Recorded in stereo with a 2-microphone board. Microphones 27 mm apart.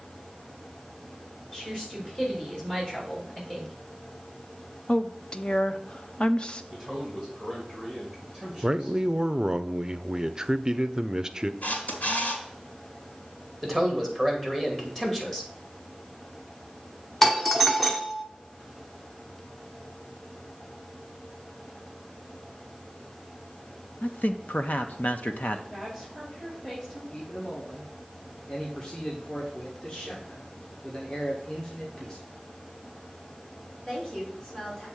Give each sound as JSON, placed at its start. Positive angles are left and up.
{"t": 1.5, "sound": "a woman speaking", "side_deg": 30, "distance_m": 4.0}
{"t": 4.9, "sound": "a woman speaking", "side_deg": 40, "distance_m": 0.6}
{"t": 6.7, "sound": "a man speaking", "side_deg": 15, "distance_m": 2.5}
{"t": 8.6, "sound": "a man speaking", "side_deg": -20, "distance_m": 0.5}
{"t": 11.6, "sound": "a camera shutter", "side_deg": 65, "distance_m": 2.0}
{"t": 13.6, "sound": "a man speaking", "side_deg": 15, "distance_m": 2.5}
{"t": 17.2, "sound": "a doorbell", "side_deg": 10, "distance_m": 0.8}
{"t": 24.0, "sound": "a man speaking", "side_deg": 65, "distance_m": 0.6}
{"t": 25.7, "sound": "a woman speaking", "side_deg": 15, "distance_m": 3.5}
{"t": 27.1, "sound": "a man speaking", "side_deg": 25, "distance_m": 1.5}
{"t": 33.9, "sound": "a woman speaking", "side_deg": 30, "distance_m": 3.0}